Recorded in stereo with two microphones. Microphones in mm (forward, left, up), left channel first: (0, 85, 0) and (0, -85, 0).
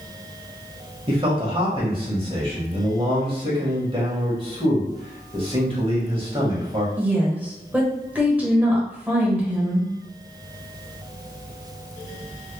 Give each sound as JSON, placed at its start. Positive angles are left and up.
{"t": 1.1, "sound": "a man speaking", "side_deg": -35, "distance_m": 1.1}
{"t": 7.0, "sound": "a woman speaking", "side_deg": -10, "distance_m": 1.0}